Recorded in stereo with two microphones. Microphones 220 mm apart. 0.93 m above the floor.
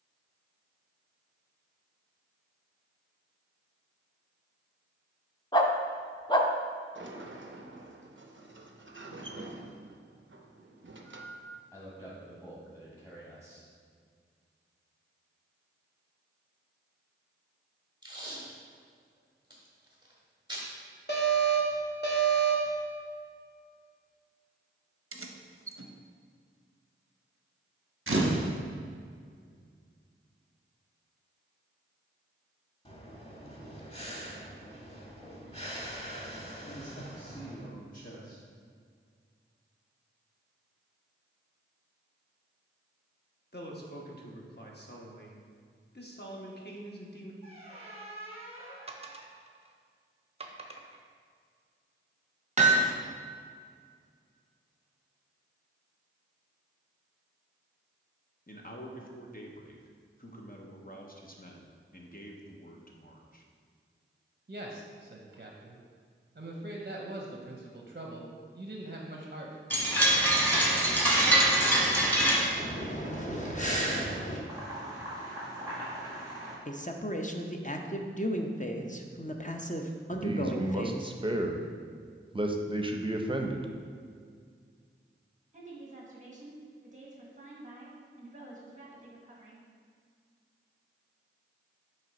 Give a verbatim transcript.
I looked up the book that had carried us. You just have to see it on the chest. Though spoken to, replied sullenly, "This Solomon Kane is a demon." An hour before daybreak, Cucumetto aroused his men and gave the word to march. "Yes," said the captain. "I'm afraid that was the principal trouble. You didn't have much heart." A separation of the active doing phase from the passive undergoing These we phase. Must spare, lest they should be offended. Pending these observations, the days were flying by, and Rose was rapidly recovering.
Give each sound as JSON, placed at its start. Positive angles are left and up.
{"t": 5.5, "sound": "a dog barking", "side_deg": 20, "distance_m": 0.5}
{"t": 7.0, "sound": "a sliding door", "side_deg": -60, "distance_m": 0.6}
{"t": 11.7, "sound": "a man speaking", "side_deg": 15, "distance_m": 1.2}
{"t": 18.0, "sound": "tape being pulled", "side_deg": -20, "distance_m": 1.4}
{"t": 21.1, "sound": "an alarm", "side_deg": 50, "distance_m": 1.2}
{"t": 25.1, "sound": "keys jangling", "side_deg": -75, "distance_m": 0.6}
{"t": 28.1, "sound": "a camera shutter", "side_deg": -65, "distance_m": 0.8}
{"t": 32.9, "sound": "breathing", "side_deg": 30, "distance_m": 1.0}
{"t": 36.7, "sound": "a man speaking", "side_deg": 35, "distance_m": 1.3}
{"t": 43.5, "sound": "a man speaking", "side_deg": 50, "distance_m": 1.1}
{"t": 47.4, "sound": "a squeak", "side_deg": -30, "distance_m": 1.0}
{"t": 48.9, "sound": "a dropped coin", "side_deg": -30, "distance_m": 0.6}
{"t": 52.6, "sound": "hammering", "side_deg": -30, "distance_m": 0.7}
{"t": 58.5, "sound": "a man speaking", "side_deg": 40, "distance_m": 0.8}
{"t": 64.5, "sound": "a man speaking", "side_deg": -45, "distance_m": 0.7}
{"t": 69.7, "sound": "a chime", "side_deg": 10, "distance_m": 1.1}
{"t": 72.6, "sound": "breathing", "side_deg": 35, "distance_m": 0.9}
{"t": 74.5, "sound": "boiling", "side_deg": -15, "distance_m": 1.9}
{"t": 76.7, "sound": "a man speaking", "side_deg": 35, "distance_m": 0.5}
{"t": 80.1, "sound": "a man speaking", "side_deg": -25, "distance_m": 0.5}
{"t": 85.5, "sound": "a woman speaking", "side_deg": -35, "distance_m": 1.6}